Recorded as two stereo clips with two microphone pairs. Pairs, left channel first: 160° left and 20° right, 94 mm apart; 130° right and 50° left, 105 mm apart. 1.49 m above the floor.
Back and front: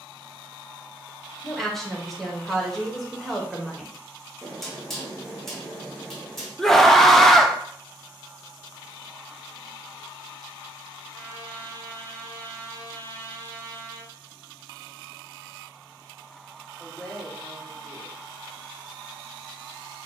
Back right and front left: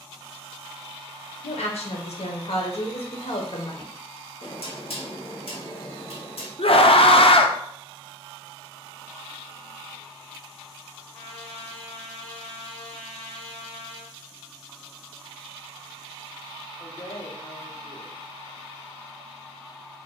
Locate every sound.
1.4 s a woman speaking: 110° right, 1.0 m
4.4 s knocking: 110° right, 1.1 m
6.6 s a scream: 110° right, 0.5 m
11.1 s a trumpet: 130° right, 1.2 m
16.8 s a woman speaking: 125° right, 1.7 m